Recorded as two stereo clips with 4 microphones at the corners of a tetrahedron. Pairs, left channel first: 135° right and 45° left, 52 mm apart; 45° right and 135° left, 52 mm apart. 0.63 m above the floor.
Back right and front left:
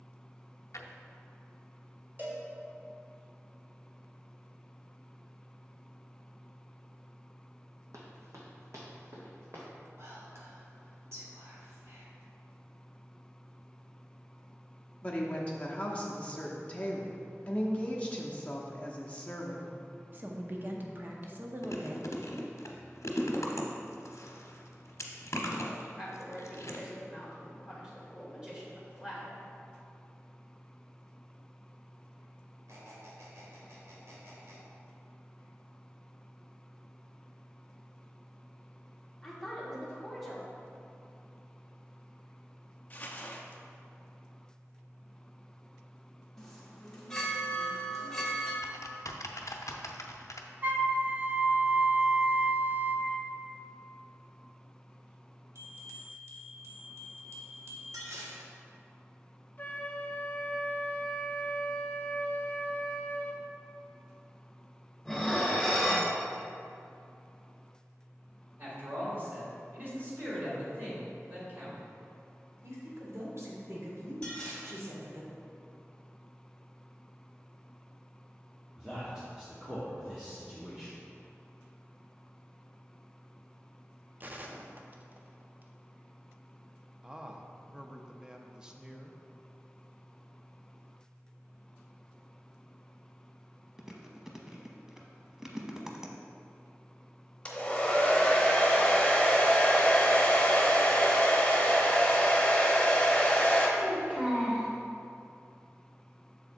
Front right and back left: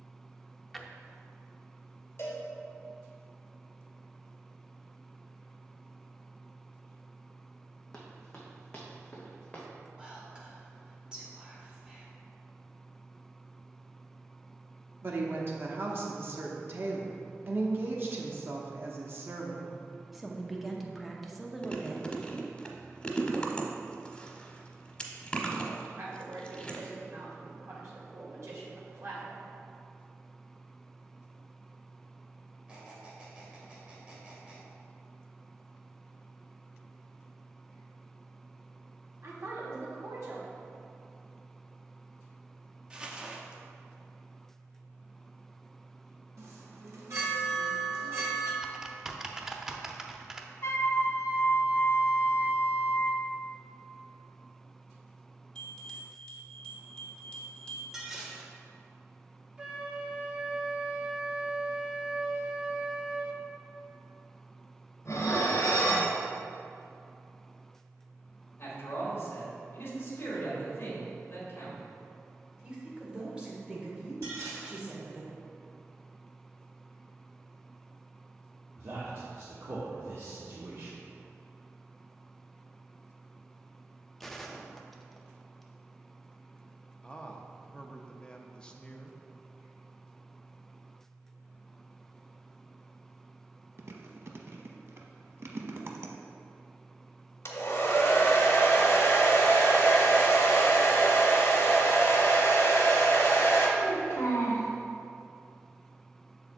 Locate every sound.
0.7 s a drawer: 135° right, 0.5 m
2.2 s a cowbell: 5° right, 1.3 m
7.9 s running footsteps: 35° left, 1.6 m; by 9.7 s 30° left, 3 m
10.0 s whispering: 65° left, 1.8 m
15.0 s a woman speaking: 165° left, 1.0 m
20.1 s a woman speaking: 45° left, 0.7 m
21.6 s chewing: 115° right, 0.8 m
26.0 s a woman speaking: 120° left, 2 m
32.7 s a squeak: 65° left, 1.7 m
39.2 s a woman speaking: 140° left, 1.5 m
42.9 s crumpling: 165° right, 0.6 m
46.4 s a chime: 145° left, 1.2 m
48.6 s typing on a keyboard: 145° right, 0.5 m
50.6 s a flute: 10° right, 0.6 m
55.5 s a bell: 30° left, 1.0 m
57.9 s dishes clattering: 50° left, 1.0 m
59.6 s a flute: 160° right, 0.8 m
65.0 s dishes clattering: 50° right, 1.6 m
68.6 s a man speaking: straight ahead, 2 m
72.6 s a woman speaking: 65° left, 1.7 m
74.2 s dishes clattering: 155° left, 2 m
78.8 s a man speaking: 120° left, 1.1 m
84.2 s a gunshot: 35° left, 0.5 m
87.0 s a man speaking: 10° right, 0.5 m
93.8 s chewing: 125° left, 0.7 m
97.5 s a hair dryer: 70° right, 0.9 m
103.8 s a child speaking: 10° right, 1.9 m